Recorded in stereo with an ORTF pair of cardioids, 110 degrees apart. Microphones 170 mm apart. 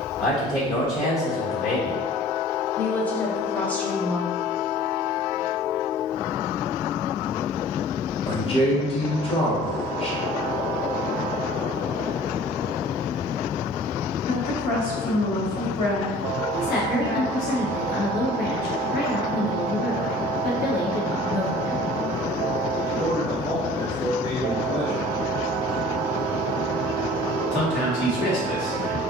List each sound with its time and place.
0.2 s a man speaking: 45° left, 1.2 m
2.8 s a woman speaking: 10° left, 0.8 m
8.2 s a man speaking: 35° left, 1.1 m
14.3 s a woman speaking: 55° left, 1.0 m
16.5 s a woman speaking: 70° left, 0.9 m
22.8 s a man speaking: 35° left, 1.1 m
27.5 s a man speaking: 65° left, 1.3 m